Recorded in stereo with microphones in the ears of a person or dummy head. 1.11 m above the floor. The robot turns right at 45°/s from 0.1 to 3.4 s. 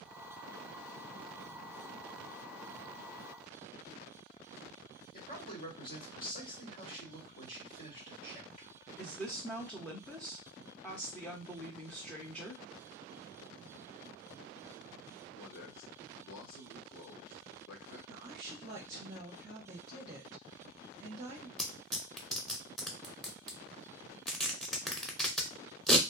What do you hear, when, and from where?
5.1 s a man speaking: 40° left (ahead or behind), 1.8 m
9.0 s a woman speaking: centre (ahead or behind), 0.8 m
15.3 s a man speaking: 45° left (ahead or behind), 0.9 m
18.1 s a woman speaking: 30° right (ahead or behind), 0.8 m
21.6 s tearing paper: centre (ahead or behind), 0.5 m